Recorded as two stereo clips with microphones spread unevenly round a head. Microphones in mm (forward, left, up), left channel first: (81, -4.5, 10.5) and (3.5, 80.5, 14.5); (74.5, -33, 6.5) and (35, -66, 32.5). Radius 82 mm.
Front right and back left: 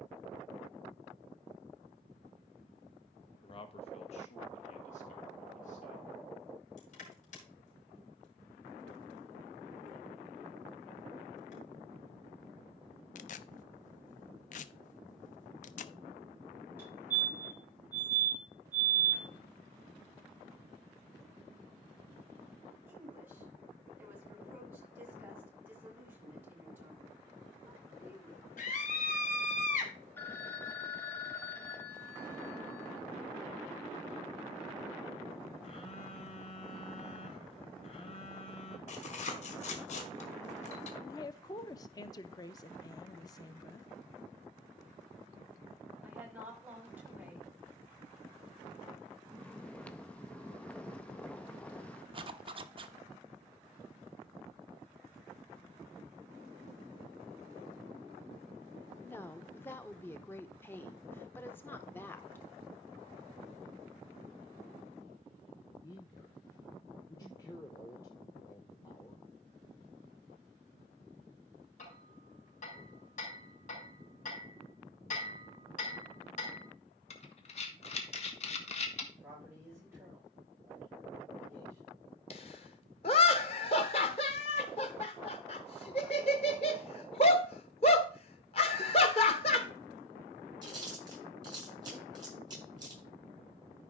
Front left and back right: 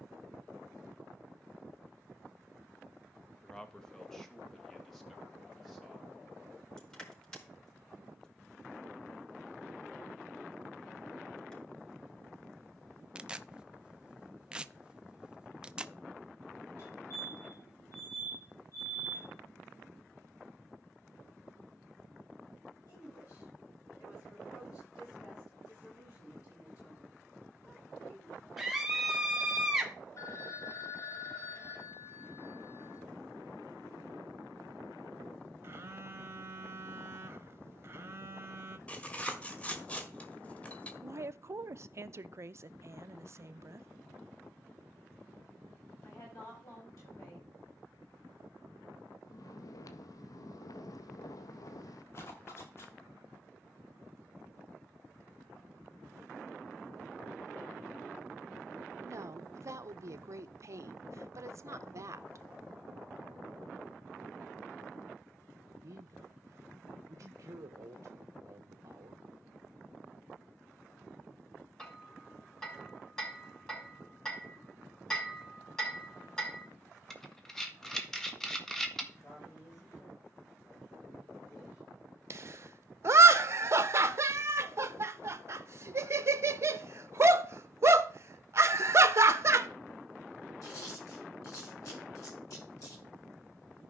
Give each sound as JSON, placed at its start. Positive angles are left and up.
{"t": 3.4, "sound": "a man speaking", "azimuth_deg": -10, "distance_m": 1.3}
{"t": 6.8, "sound": "crushing", "azimuth_deg": -40, "distance_m": 5.0}
{"t": 13.2, "sound": "tearing paper", "azimuth_deg": -60, "distance_m": 0.5}
{"t": 16.8, "sound": "a fire alarm", "azimuth_deg": 60, "distance_m": 5.5}
{"t": 22.9, "sound": "a woman speaking", "azimuth_deg": 60, "distance_m": 7.0}
{"t": 28.6, "sound": "a scream", "azimuth_deg": -50, "distance_m": 1.8}
{"t": 30.2, "sound": "a phone ringing", "azimuth_deg": 25, "distance_m": 1.5}
{"t": 35.6, "sound": "a phone buzzing", "azimuth_deg": -110, "distance_m": 1.0}
{"t": 38.9, "sound": "tearing paper", "azimuth_deg": -35, "distance_m": 1.7}
{"t": 41.0, "sound": "a woman speaking", "azimuth_deg": -90, "distance_m": 0.6}
{"t": 46.0, "sound": "a woman speaking", "azimuth_deg": 60, "distance_m": 7.0}
{"t": 49.2, "sound": "snoring", "azimuth_deg": 30, "distance_m": 0.7}
{"t": 52.1, "sound": "a zipper", "azimuth_deg": 90, "distance_m": 0.9}
{"t": 59.0, "sound": "a woman speaking", "azimuth_deg": -105, "distance_m": 0.8}
{"t": 65.8, "sound": "a man speaking", "azimuth_deg": -100, "distance_m": 0.9}
{"t": 71.8, "sound": "hammering", "azimuth_deg": -40, "distance_m": 5.0}
{"t": 77.1, "sound": "breathing", "azimuth_deg": -30, "distance_m": 1.8}
{"t": 79.2, "sound": "a man speaking", "azimuth_deg": 60, "distance_m": 6.5}
{"t": 82.3, "sound": "laughter", "azimuth_deg": -95, "distance_m": 1.0}
{"t": 90.6, "sound": "chewing", "azimuth_deg": 80, "distance_m": 7.5}